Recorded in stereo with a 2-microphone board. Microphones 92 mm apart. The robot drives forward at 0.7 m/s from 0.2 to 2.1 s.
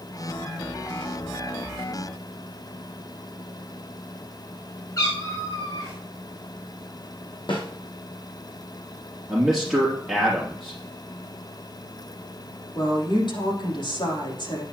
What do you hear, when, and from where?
5.0 s a cat meowing: 40° left (ahead or behind), 4.5 m
7.5 s a snare drum: 70° left (ahead or behind), 3 m
9.3 s a man speaking: 5° right (ahead or behind), 3 m
12.8 s a woman speaking: 55° left (ahead or behind), 4 m